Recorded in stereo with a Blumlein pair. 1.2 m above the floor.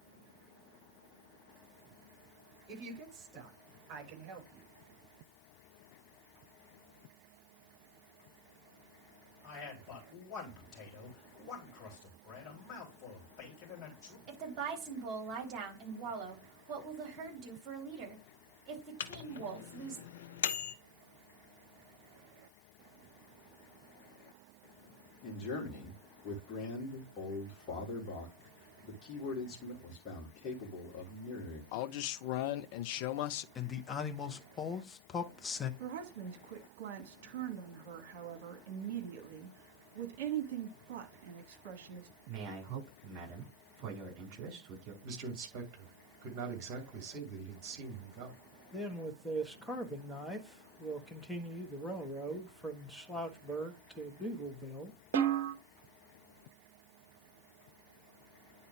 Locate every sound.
2.7 s a woman speaking: 30° right, 6 m; by 4.7 s 45° right, 6 m
9.4 s a man speaking: 30° left, 3.5 m
14.3 s a woman speaking: 30° right, 3.5 m
19.0 s a microwave: 55° left, 0.6 m
25.2 s a man speaking: 30° left, 3 m
31.7 s a man speaking: 50° left, 0.6 m
33.5 s a man speaking: 25° left, 1.1 m
35.8 s a woman speaking: 50° right, 1.8 m
42.3 s a man speaking: 35° right, 5.5 m
45.0 s a man speaking: 35° right, 2.5 m
48.7 s a man speaking: 5° right, 1.6 m
55.1 s a snare drum: 55° right, 0.9 m